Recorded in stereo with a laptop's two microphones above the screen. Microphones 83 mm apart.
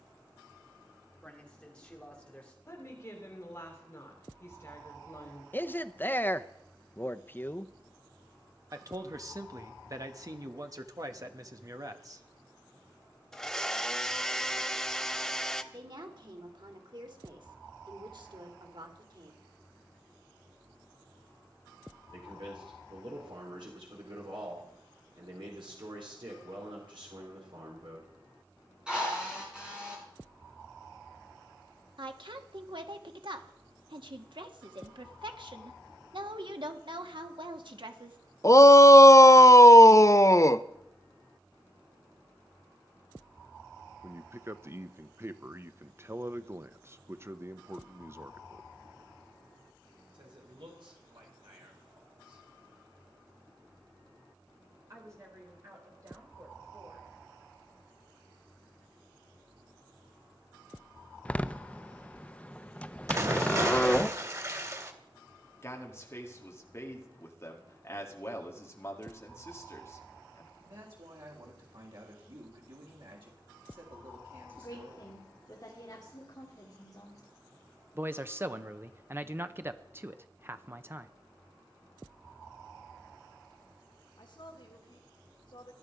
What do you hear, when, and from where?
1.2 s a man speaking: 10° left (ahead or behind), 2.5 m
2.7 s a woman speaking: 30° left (ahead or behind), 3.5 m
5.5 s a man speaking: 25° left (ahead or behind), 0.7 m
8.7 s a man speaking: 45° right (ahead or behind), 1.1 m
13.3 s a blender: 5° left (ahead or behind), 1.2 m
15.7 s a woman speaking: 60° right (ahead or behind), 3 m
22.1 s a man speaking: 70° right (ahead or behind), 4 m
28.9 s a drill: 10° right (ahead or behind), 7.5 m
32.0 s a woman speaking: 65° right (ahead or behind), 1.5 m
38.4 s a shout: 35° left (ahead or behind), 0.6 m
44.0 s a man speaking: 30° right (ahead or behind), 0.8 m
50.1 s a man speaking: 70° right (ahead or behind), 4.5 m
54.9 s a woman speaking: 40° right (ahead or behind), 4 m
61.2 s a door slam: 15° left (ahead or behind), 0.6 m
63.1 s a splash: 35° right (ahead or behind), 2 m
65.6 s a man speaking: 30° left (ahead or behind), 1.9 m
70.6 s a man speaking: 70° right (ahead or behind), 3.5 m
74.6 s a woman speaking: 40° left (ahead or behind), 2.5 m
78.0 s a man speaking: 25° right (ahead or behind), 0.8 m
84.2 s a woman speaking: 60° left (ahead or behind), 3.5 m